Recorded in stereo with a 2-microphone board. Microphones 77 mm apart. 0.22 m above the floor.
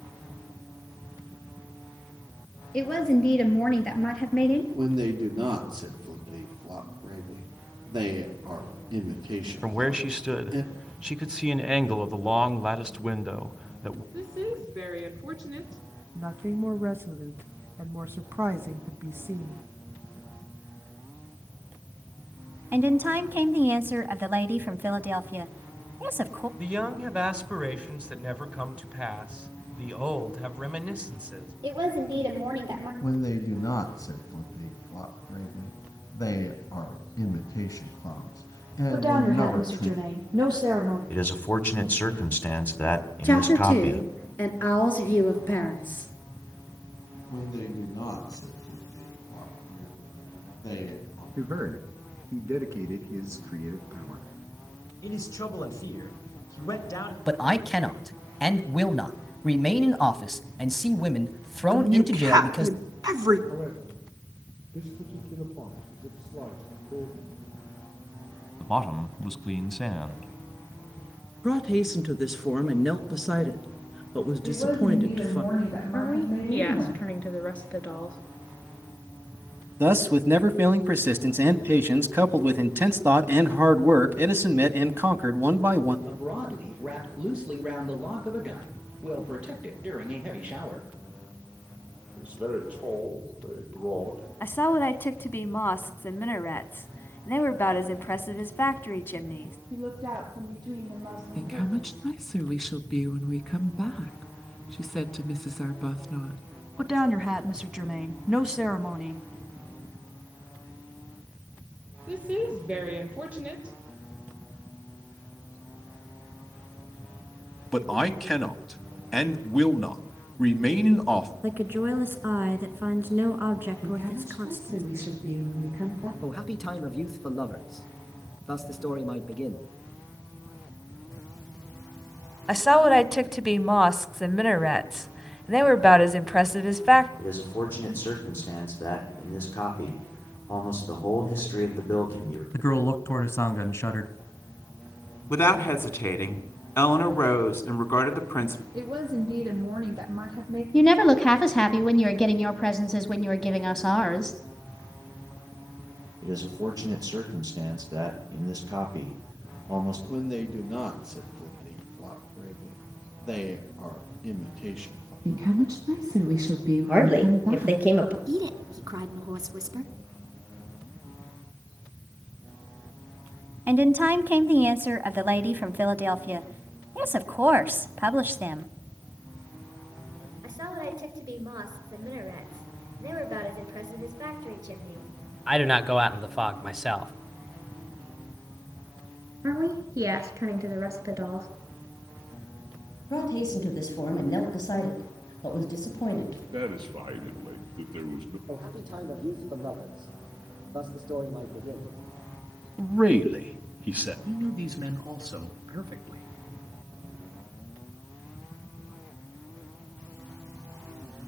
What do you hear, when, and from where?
2.7 s a woman speaking: 10° left (ahead or behind), 4.5 m
4.8 s a man speaking: 70° right (ahead or behind), 4 m
9.6 s a man speaking: 10° right (ahead or behind), 1.1 m
14.1 s a woman speaking: 50° right (ahead or behind), 2.5 m
16.1 s a woman speaking: 35° right (ahead or behind), 1.9 m
22.7 s a woman speaking: 30° right (ahead or behind), 1.3 m
26.6 s a man speaking: 15° right (ahead or behind), 1.6 m
31.6 s a woman speaking: 70° right (ahead or behind), 7 m
33.0 s a man speaking: 50° left (ahead or behind), 1.7 m
38.9 s a woman speaking: 65° right (ahead or behind), 6.5 m
41.1 s a man speaking: 20° left (ahead or behind), 1.6 m
43.2 s a woman speaking: 25° left (ahead or behind), 4.5 m
47.3 s a man speaking: 50° left (ahead or behind), 6.5 m
51.4 s a man speaking: 40° right (ahead or behind), 3 m
55.0 s a man speaking: 40° left (ahead or behind), 3 m
57.3 s a man speaking: 5° left (ahead or behind), 1.2 m
61.7 s a woman speaking: 55° right (ahead or behind), 2.5 m
63.5 s a man speaking: 10° right (ahead or behind), 4 m
68.6 s a man speaking: 5° left (ahead or behind), 1.3 m
71.4 s a woman speaking: 5° right (ahead or behind), 2.5 m
74.4 s a woman speaking: 15° left (ahead or behind), 9 m
75.9 s a woman speaking: 15° left (ahead or behind), 3 m
79.8 s a man speaking: 30° right (ahead or behind), 1.4 m
86.1 s a man speaking: 15° right (ahead or behind), 6.5 m
92.2 s a man speaking: 20° right (ahead or behind), 8 m
94.4 s a woman speaking: 30° left (ahead or behind), 1.5 m
99.7 s a woman speaking: 75° right (ahead or behind), 9 m
101.3 s a woman speaking: 5° left (ahead or behind), 1.8 m
106.8 s a woman speaking: 10° right (ahead or behind), 1.9 m
112.1 s a woman speaking: 20° right (ahead or behind), 5.5 m
117.7 s a man speaking: centre (ahead or behind), 1.6 m
121.4 s a woman speaking: 30° right (ahead or behind), 2.5 m
123.8 s a woman speaking: 35° right (ahead or behind), 10 m
126.2 s a man speaking: centre (ahead or behind), 2.0 m
132.5 s a woman speaking: 5° right (ahead or behind), 1.1 m
137.2 s a man speaking: 30° left (ahead or behind), 8.5 m
142.5 s a man speaking: 35° left (ahead or behind), 1.4 m
145.3 s a woman speaking: 30° left (ahead or behind), 2.5 m
148.7 s a woman speaking: 75° right (ahead or behind), 6.5 m
150.7 s a woman speaking: 5° left (ahead or behind), 1.4 m
156.2 s a man speaking: 55° right (ahead or behind), 4 m
160.1 s a man speaking: 10° right (ahead or behind), 4.5 m
165.2 s a woman speaking: 50° right (ahead or behind), 2 m
166.9 s a woman speaking: 20° right (ahead or behind), 5 m
168.3 s a woman speaking: 55° right (ahead or behind), 2.5 m
173.7 s a woman speaking: 25° right (ahead or behind), 1.1 m
180.4 s a woman speaking: 55° right (ahead or behind), 4 m
185.5 s a man speaking: 5° right (ahead or behind), 1.1 m
189.4 s a woman speaking: 45° right (ahead or behind), 4 m
193.1 s a woman speaking: 45° left (ahead or behind), 5.5 m
196.5 s a man speaking: 70° right (ahead or behind), 3.5 m
198.5 s a man speaking: 80° right, 7.5 m
202.8 s a man speaking: 20° right (ahead or behind), 1.5 m
204.2 s a man speaking: 65° right (ahead or behind), 3.5 m